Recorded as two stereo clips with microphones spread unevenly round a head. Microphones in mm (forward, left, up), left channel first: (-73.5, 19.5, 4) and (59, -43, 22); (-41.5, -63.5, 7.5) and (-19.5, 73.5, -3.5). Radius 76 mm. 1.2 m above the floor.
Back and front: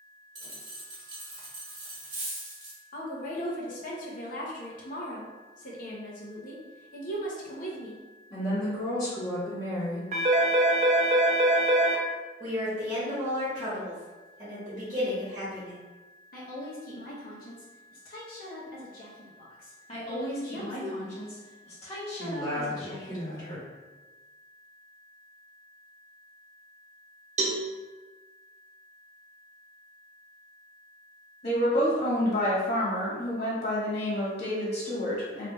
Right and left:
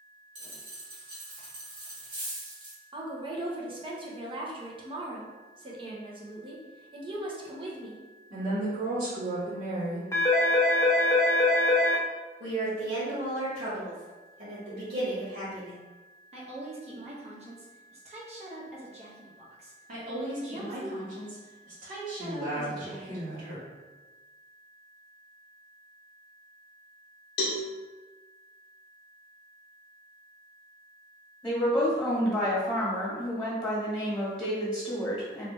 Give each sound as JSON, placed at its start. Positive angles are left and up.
{"t": 0.3, "sound": "a dropped coin", "azimuth_deg": 25, "distance_m": 1.2}
{"t": 2.9, "sound": "a woman speaking", "azimuth_deg": 130, "distance_m": 1.0}
{"t": 8.3, "sound": "a woman speaking", "azimuth_deg": 105, "distance_m": 1.8}
{"t": 10.1, "sound": "a phone ringing", "azimuth_deg": -35, "distance_m": 0.6}
{"t": 12.4, "sound": "a woman speaking", "azimuth_deg": 45, "distance_m": 1.6}
{"t": 16.3, "sound": "a woman speaking", "azimuth_deg": 125, "distance_m": 1.3}
{"t": 19.9, "sound": "a woman speaking", "azimuth_deg": 105, "distance_m": 1.8}
{"t": 22.2, "sound": "a woman speaking", "azimuth_deg": 90, "distance_m": 2.0}
{"t": 27.4, "sound": "a cowbell", "azimuth_deg": -70, "distance_m": 0.5}
{"t": 31.4, "sound": "a woman speaking", "azimuth_deg": 175, "distance_m": 1.6}